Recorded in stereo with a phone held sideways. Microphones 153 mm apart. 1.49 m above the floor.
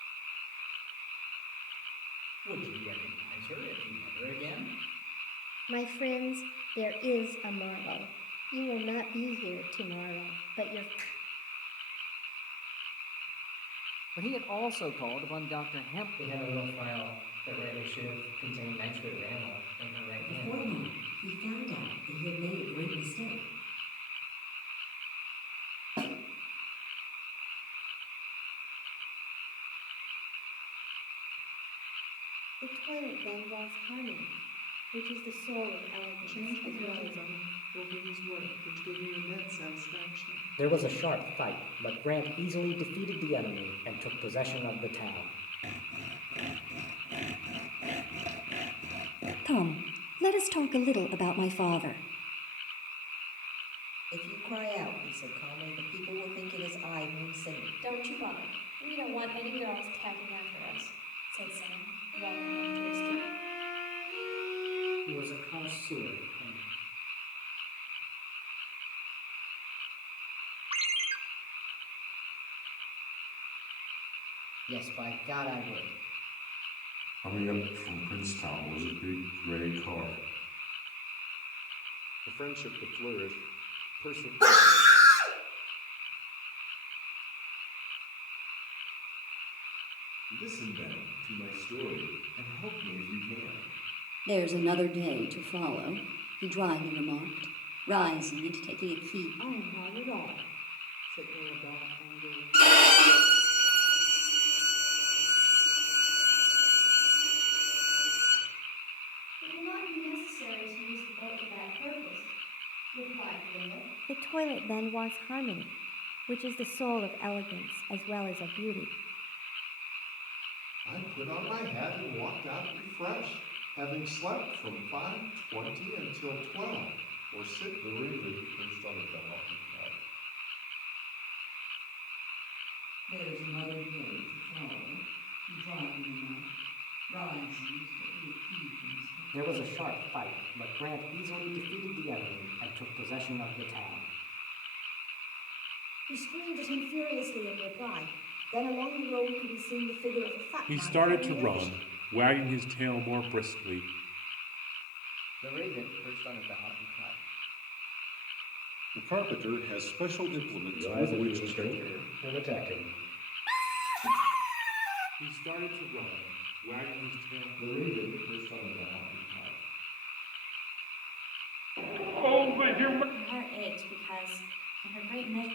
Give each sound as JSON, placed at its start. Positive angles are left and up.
{"t": 2.5, "sound": "a man speaking", "side_deg": -80, "distance_m": 3.0}
{"t": 5.7, "sound": "a woman speaking", "side_deg": 55, "distance_m": 0.8}
{"t": 11.0, "sound": "a finger snap", "side_deg": 10, "distance_m": 8.5}
{"t": 14.2, "sound": "a man speaking", "side_deg": 25, "distance_m": 0.7}
{"t": 16.2, "sound": "a man speaking", "side_deg": 15, "distance_m": 7.0}
{"t": 20.2, "sound": "a woman speaking", "side_deg": 35, "distance_m": 7.0}
{"t": 26.0, "sound": "a snare drum", "side_deg": -35, "distance_m": 2.0}
{"t": 32.6, "sound": "a woman speaking", "side_deg": -65, "distance_m": 2.0}
{"t": 36.2, "sound": "a woman speaking", "side_deg": 0, "distance_m": 5.0}
{"t": 40.6, "sound": "a man speaking", "side_deg": 75, "distance_m": 1.4}
{"t": 45.6, "sound": "sawing", "side_deg": -50, "distance_m": 0.7}
{"t": 49.5, "sound": "a woman speaking", "side_deg": 55, "distance_m": 0.6}
{"t": 54.1, "sound": "a woman speaking", "side_deg": -35, "distance_m": 3.0}
{"t": 57.8, "sound": "a woman speaking", "side_deg": -65, "distance_m": 3.5}
{"t": 62.1, "sound": "a violin", "side_deg": 0, "distance_m": 8.5}
{"t": 65.1, "sound": "a man speaking", "side_deg": -15, "distance_m": 4.5}
{"t": 70.7, "sound": "a ringtone", "side_deg": -40, "distance_m": 0.7}
{"t": 74.7, "sound": "a man speaking", "side_deg": -30, "distance_m": 3.0}
{"t": 77.2, "sound": "a man speaking", "side_deg": 20, "distance_m": 3.0}
{"t": 82.3, "sound": "a man speaking", "side_deg": 35, "distance_m": 1.1}
{"t": 84.4, "sound": "a scream", "side_deg": -25, "distance_m": 7.5}
{"t": 90.3, "sound": "a man speaking", "side_deg": -25, "distance_m": 7.0}
{"t": 94.3, "sound": "a woman speaking", "side_deg": -40, "distance_m": 1.2}
{"t": 99.4, "sound": "a woman speaking", "side_deg": 65, "distance_m": 1.4}
{"t": 102.5, "sound": "a violin", "side_deg": 65, "distance_m": 3.0}
{"t": 109.4, "sound": "a woman speaking", "side_deg": 45, "distance_m": 7.0}
{"t": 114.1, "sound": "a woman speaking", "side_deg": 15, "distance_m": 0.6}
{"t": 120.8, "sound": "a man speaking", "side_deg": -35, "distance_m": 7.0}
{"t": 127.8, "sound": "a man speaking", "side_deg": -55, "distance_m": 3.0}
{"t": 133.1, "sound": "a woman speaking", "side_deg": 10, "distance_m": 6.0}
{"t": 139.3, "sound": "a man speaking", "side_deg": -30, "distance_m": 3.0}
{"t": 146.1, "sound": "a woman speaking", "side_deg": -20, "distance_m": 3.0}
{"t": 150.7, "sound": "a man speaking", "side_deg": -65, "distance_m": 0.8}
{"t": 155.4, "sound": "a man speaking", "side_deg": -5, "distance_m": 2.0}
{"t": 158.9, "sound": "a man speaking", "side_deg": -40, "distance_m": 1.3}
{"t": 160.7, "sound": "a man speaking", "side_deg": -5, "distance_m": 2.5}
{"t": 163.5, "sound": "laughter", "side_deg": -5, "distance_m": 1.0}
{"t": 165.2, "sound": "a man speaking", "side_deg": -75, "distance_m": 3.5}
{"t": 167.6, "sound": "a man speaking", "side_deg": 85, "distance_m": 3.5}
{"t": 171.8, "sound": "a shout", "side_deg": -50, "distance_m": 1.4}
{"t": 173.1, "sound": "a woman speaking", "side_deg": -5, "distance_m": 4.0}